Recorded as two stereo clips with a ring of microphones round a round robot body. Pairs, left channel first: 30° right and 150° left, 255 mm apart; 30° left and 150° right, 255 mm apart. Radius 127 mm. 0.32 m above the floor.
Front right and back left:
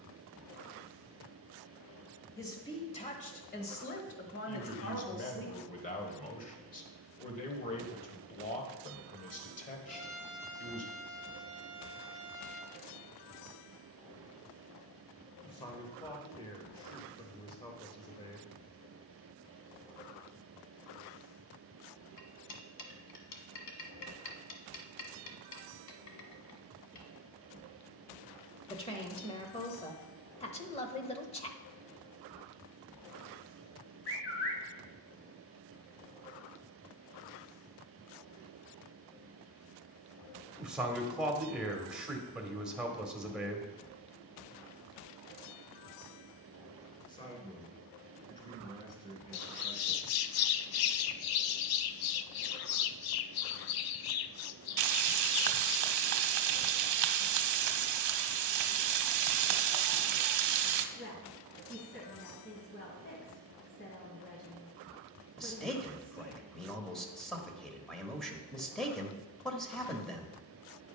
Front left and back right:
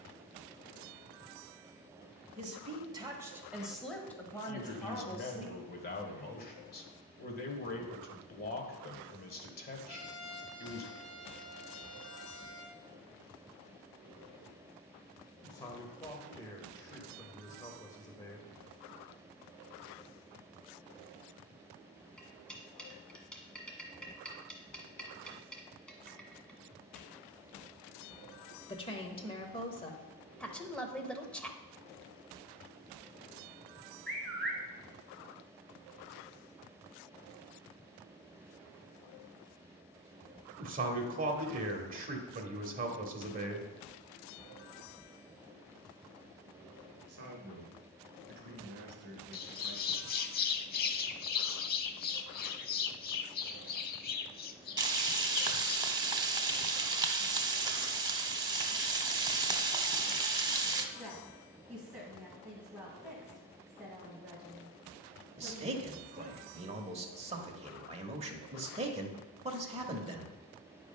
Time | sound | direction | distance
2.4 | a woman speaking | 105° right | 1.5 m
4.5 | a man speaking | 5° left | 1.5 m
9.9 | a trumpet | 40° right | 3.5 m
15.4 | a man speaking | 15° right | 1.2 m
22.2 | cutlery clinking | 55° right | 1.4 m
28.7 | a woman speaking | straight ahead | 1.1 m
30.4 | a woman speaking | 50° right | 0.9 m
34.1 | a bird | 60° right | 1.5 m
40.6 | a man speaking | 125° right | 1.3 m
47.1 | a man speaking | 105° right | 3 m
49.3 | a bird | 25° right | 0.5 m
54.8 | frying | 135° left | 0.7 m
61.0 | a woman speaking | 65° right | 1.9 m
65.4 | a man speaking | 115° right | 1.1 m